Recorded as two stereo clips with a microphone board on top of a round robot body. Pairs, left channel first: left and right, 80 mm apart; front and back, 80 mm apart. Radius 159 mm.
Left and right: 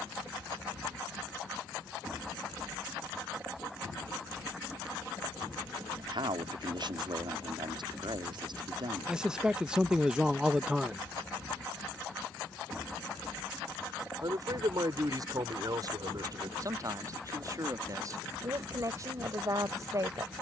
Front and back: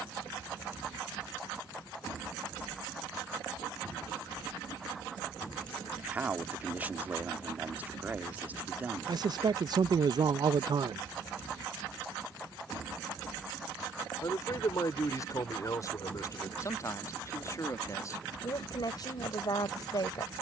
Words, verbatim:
How, with the conditions laid out by Mister Gray, is this to be done? I suspected something was wrong all the time. I'm afraid that my duties call me elsewhere, Mister Mitchell. Sometimes, to be sure of this. This connection will desire to stay, but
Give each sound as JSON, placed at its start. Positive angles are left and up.
{"t": 6.0, "sound": "a man speaking", "azimuth_deg": -110}
{"t": 9.1, "sound": "a man speaking", "azimuth_deg": -170}
{"t": 14.2, "sound": "a man speaking", "azimuth_deg": -50}
{"t": 16.6, "sound": "a man speaking", "azimuth_deg": -50}
{"t": 18.4, "sound": "a woman speaking", "azimuth_deg": -40}